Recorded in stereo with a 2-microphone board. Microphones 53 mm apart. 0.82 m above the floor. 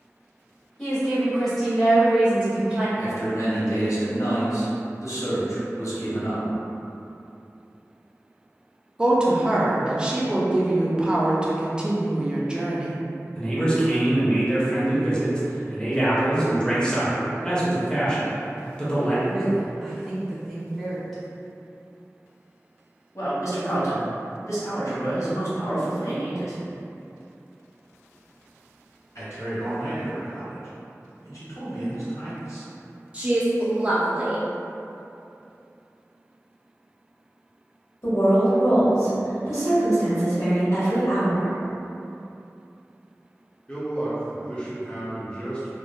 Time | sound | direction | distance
0.8 | a woman speaking | 10° left (ahead or behind) | 1.3 m
3.0 | a man speaking | 70° left (ahead or behind) | 1.0 m
9.0 | a woman speaking | 15° right (ahead or behind) | 0.5 m
13.3 | a man speaking | 15° left (ahead or behind) | 0.7 m
19.3 | a woman speaking | 5° left (ahead or behind) | 0.9 m
23.1 | a man speaking | 65° left (ahead or behind) | 1.0 m
29.1 | a man speaking | 75° left (ahead or behind) | 1.8 m
33.1 | a woman speaking | 25° right (ahead or behind) | 0.6 m
38.0 | a woman speaking | 70° left (ahead or behind) | 1.4 m
43.7 | a man speaking | 20° left (ahead or behind) | 0.6 m